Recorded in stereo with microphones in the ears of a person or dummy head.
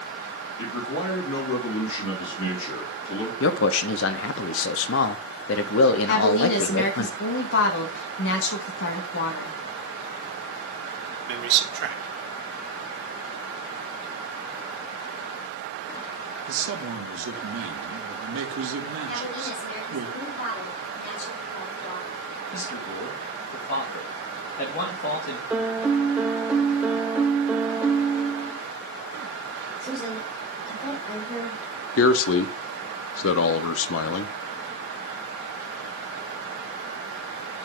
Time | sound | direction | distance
0.6 | a man speaking | 75° left (ahead or behind) | 4 m
3.4 | a man speaking | 65° left (ahead or behind) | 0.6 m
6.1 | a woman speaking | 70° left (ahead or behind) | 1.4 m
11.3 | a man speaking | 60° right (ahead or behind) | 0.6 m
16.5 | a man speaking | 75° right (ahead or behind) | 1.2 m
19.1 | a woman speaking | 65° left (ahead or behind) | 5 m
22.5 | a man speaking | 55° left (ahead or behind) | 2 m
25.5 | a piano | 5° right (ahead or behind) | 0.5 m
29.8 | a woman speaking | 25° left (ahead or behind) | 2 m
32.0 | a man speaking | 85° left | 0.6 m